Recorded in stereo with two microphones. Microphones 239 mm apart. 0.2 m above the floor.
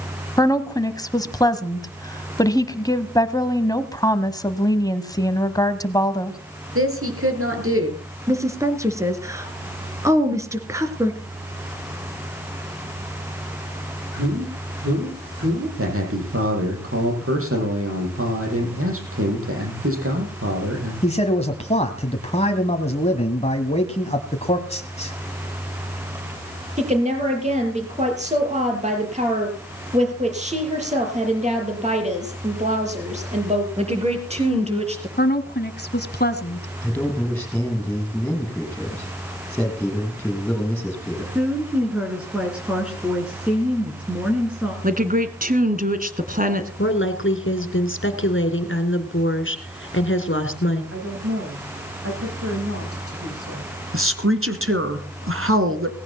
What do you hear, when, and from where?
0.4 s a woman speaking: 15° left (ahead or behind), 1.3 m
6.8 s a woman speaking: 65° right (ahead or behind), 4.5 m
8.3 s a woman speaking: 10° right (ahead or behind), 3 m
14.1 s a man speaking: 65° right (ahead or behind), 9.5 m
15.8 s a man speaking: 65° right (ahead or behind), 6.5 m
21.0 s a man speaking: 30° left (ahead or behind), 1.4 m
26.8 s a woman speaking: 30° right (ahead or behind), 6 m
33.8 s a woman speaking: 25° right (ahead or behind), 5 m
35.2 s a woman speaking: 45° left (ahead or behind), 1.3 m
36.8 s a man speaking: 5° left (ahead or behind), 7.5 m
41.4 s a woman speaking: 5° right (ahead or behind), 3 m
44.8 s a woman speaking: 35° right (ahead or behind), 1.8 m
46.8 s a woman speaking: 55° left (ahead or behind), 2.5 m
50.9 s a woman speaking: 75° right (ahead or behind), 9.5 m
53.9 s a woman speaking: 65° right (ahead or behind), 2.5 m